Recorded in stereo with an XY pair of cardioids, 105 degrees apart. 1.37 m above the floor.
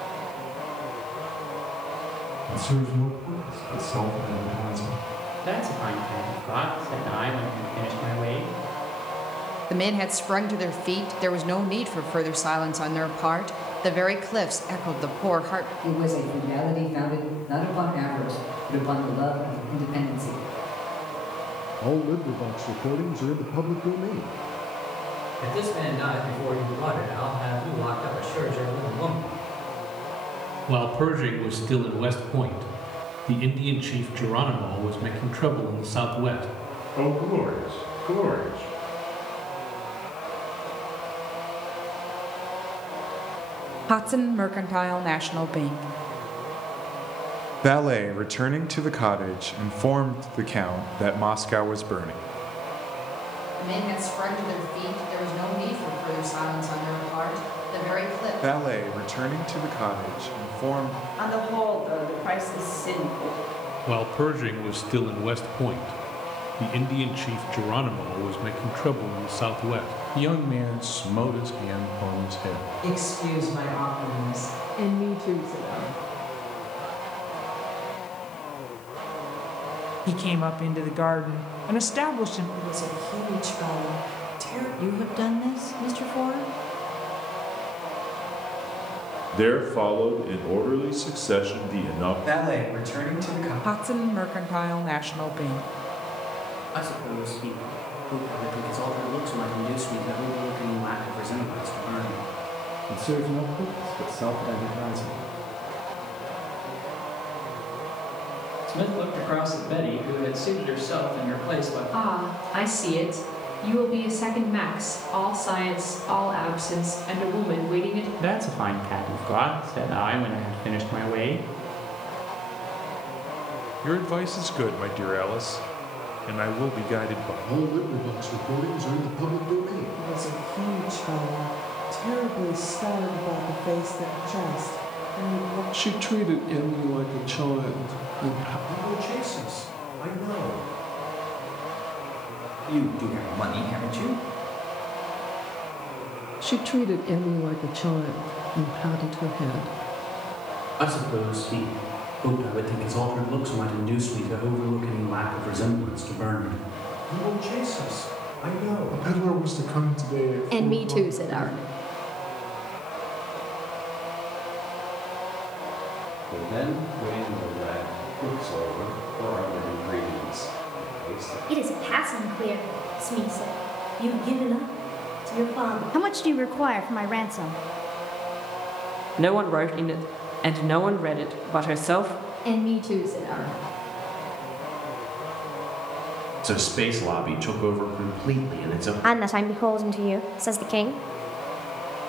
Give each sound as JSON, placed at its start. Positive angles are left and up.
{"t": 2.5, "sound": "a man speaking", "azimuth_deg": 5, "distance_m": 4.5}
{"t": 5.4, "sound": "a man speaking", "azimuth_deg": -15, "distance_m": 3.0}
{"t": 9.7, "sound": "a woman speaking", "azimuth_deg": 0, "distance_m": 0.7}
{"t": 15.8, "sound": "a man speaking", "azimuth_deg": 70, "distance_m": 3.0}
{"t": 21.8, "sound": "a man speaking", "azimuth_deg": 55, "distance_m": 0.6}
{"t": 25.4, "sound": "a man speaking", "azimuth_deg": 30, "distance_m": 3.5}
{"t": 30.7, "sound": "a man speaking", "azimuth_deg": -60, "distance_m": 1.8}
{"t": 37.0, "sound": "a man speaking", "azimuth_deg": 40, "distance_m": 2.5}
{"t": 43.9, "sound": "a woman speaking", "azimuth_deg": -15, "distance_m": 0.7}
{"t": 47.6, "sound": "a man speaking", "azimuth_deg": -40, "distance_m": 0.5}
{"t": 53.6, "sound": "a woman speaking", "azimuth_deg": 65, "distance_m": 3.0}
{"t": 58.4, "sound": "a man speaking", "azimuth_deg": -20, "distance_m": 1.0}
{"t": 61.2, "sound": "a woman speaking", "azimuth_deg": 50, "distance_m": 2.5}
{"t": 63.9, "sound": "a man speaking", "azimuth_deg": 30, "distance_m": 0.7}
{"t": 70.2, "sound": "a man speaking", "azimuth_deg": 70, "distance_m": 0.8}
{"t": 72.8, "sound": "a woman speaking", "azimuth_deg": 40, "distance_m": 3.5}
{"t": 74.8, "sound": "a woman speaking", "azimuth_deg": 50, "distance_m": 0.7}
{"t": 80.1, "sound": "a woman speaking", "azimuth_deg": 45, "distance_m": 0.6}
{"t": 82.6, "sound": "a woman speaking", "azimuth_deg": -45, "distance_m": 1.6}
{"t": 84.8, "sound": "a woman speaking", "azimuth_deg": 65, "distance_m": 1.0}
{"t": 89.3, "sound": "a man speaking", "azimuth_deg": -5, "distance_m": 1.3}
{"t": 92.2, "sound": "a man speaking", "azimuth_deg": -10, "distance_m": 3.5}
{"t": 93.6, "sound": "a woman speaking", "azimuth_deg": 10, "distance_m": 0.8}
{"t": 96.7, "sound": "a man speaking", "azimuth_deg": 70, "distance_m": 1.9}
{"t": 102.9, "sound": "a man speaking", "azimuth_deg": -25, "distance_m": 1.3}
{"t": 108.7, "sound": "a man speaking", "azimuth_deg": 70, "distance_m": 3.0}
{"t": 111.9, "sound": "a woman speaking", "azimuth_deg": 40, "distance_m": 3.0}
{"t": 118.2, "sound": "a man speaking", "azimuth_deg": -55, "distance_m": 0.9}
{"t": 123.8, "sound": "a man speaking", "azimuth_deg": 30, "distance_m": 0.8}
{"t": 127.5, "sound": "a man speaking", "azimuth_deg": -60, "distance_m": 2.5}
{"t": 130.0, "sound": "a woman speaking", "azimuth_deg": 5, "distance_m": 1.2}
{"t": 135.7, "sound": "a woman speaking", "azimuth_deg": -25, "distance_m": 1.3}
{"t": 138.7, "sound": "a man speaking", "azimuth_deg": 35, "distance_m": 3.5}
{"t": 142.7, "sound": "a man speaking", "azimuth_deg": 30, "distance_m": 2.0}
{"t": 146.4, "sound": "a woman speaking", "azimuth_deg": 25, "distance_m": 0.6}
{"t": 150.8, "sound": "a man speaking", "azimuth_deg": 10, "distance_m": 3.5}
{"t": 157.1, "sound": "a man speaking", "azimuth_deg": 60, "distance_m": 3.5}
{"t": 158.9, "sound": "a man speaking", "azimuth_deg": -25, "distance_m": 2.0}
{"t": 160.5, "sound": "a woman speaking", "azimuth_deg": -25, "distance_m": 0.7}
{"t": 166.3, "sound": "a man speaking", "azimuth_deg": 10, "distance_m": 2.5}
{"t": 171.5, "sound": "a woman speaking", "azimuth_deg": -25, "distance_m": 2.0}
{"t": 174.0, "sound": "a woman speaking", "azimuth_deg": 5, "distance_m": 3.5}
{"t": 175.9, "sound": "a woman speaking", "azimuth_deg": 10, "distance_m": 0.5}
{"t": 179.2, "sound": "a woman speaking", "azimuth_deg": -20, "distance_m": 0.9}
{"t": 182.4, "sound": "a woman speaking", "azimuth_deg": 35, "distance_m": 1.3}
{"t": 186.4, "sound": "a man speaking", "azimuth_deg": -55, "distance_m": 1.7}
{"t": 189.0, "sound": "a woman speaking", "azimuth_deg": 0, "distance_m": 0.5}